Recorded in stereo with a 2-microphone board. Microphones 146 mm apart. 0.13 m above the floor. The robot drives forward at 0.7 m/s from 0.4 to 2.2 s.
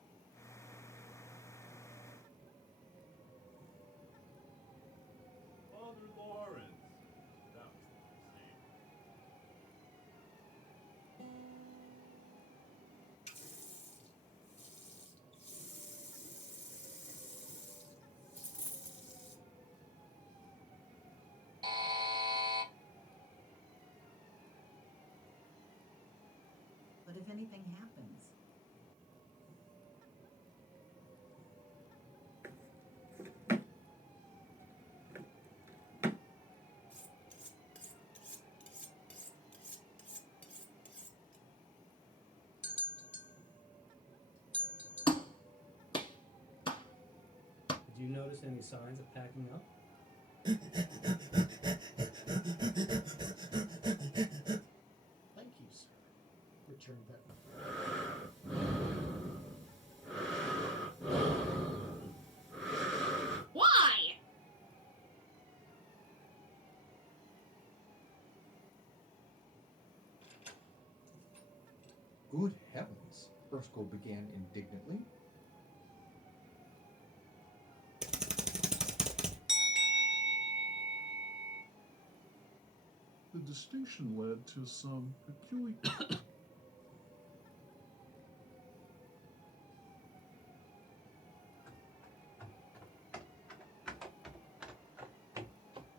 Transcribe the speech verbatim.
Father Lawrence. That was insane. But if anything happens? Did you notice any signs of packing up? Thank you, sir. Returned that. Why? Good heavens, Erskine began indignantly. The distinction led to some peculiar...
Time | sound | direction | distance
5.7 | a man speaking | 20° left (ahead or behind) | 1.9 m
11.2 | a guitar | 40° left (ahead or behind) | 2 m
13.3 | a running tap | 45° left (ahead or behind) | 1.4 m
18.4 | a dropped coin | 30° left (ahead or behind) | 0.7 m
21.6 | a buzzer | 30° right (ahead or behind) | 0.8 m
27.1 | a woman speaking | 20° right (ahead or behind) | 1.4 m
32.4 | a drawer | 20° right (ahead or behind) | 0.6 m
36.9 | cutlery clinking | 10° left (ahead or behind) | 1.5 m
42.6 | a bell | 50° left (ahead or behind) | 0.9 m
45.1 | a clap | 35° left (ahead or behind) | 1.0 m
47.9 | a man speaking | 15° left (ahead or behind) | 3 m
50.5 | breathing | 35° right (ahead or behind) | 0.5 m
55.4 | a man speaking | 40° left (ahead or behind) | 3 m
57.3 | breathing | centre (ahead or behind) | 2.5 m
63.5 | a shout | 35° right (ahead or behind) | 1.2 m
70.2 | keys jangling | 45° left (ahead or behind) | 2.5 m
72.3 | a man speaking | 30° left (ahead or behind) | 2 m
78.0 | typing on a keyboard | 5° right (ahead or behind) | 0.7 m
79.5 | a bell | 5° right (ahead or behind) | 1.9 m
83.3 | a man speaking | 25° right (ahead or behind) | 1.1 m
85.8 | a cough | 5° left (ahead or behind) | 1.1 m
91.7 | running footsteps | 15° left (ahead or behind) | 2.5 m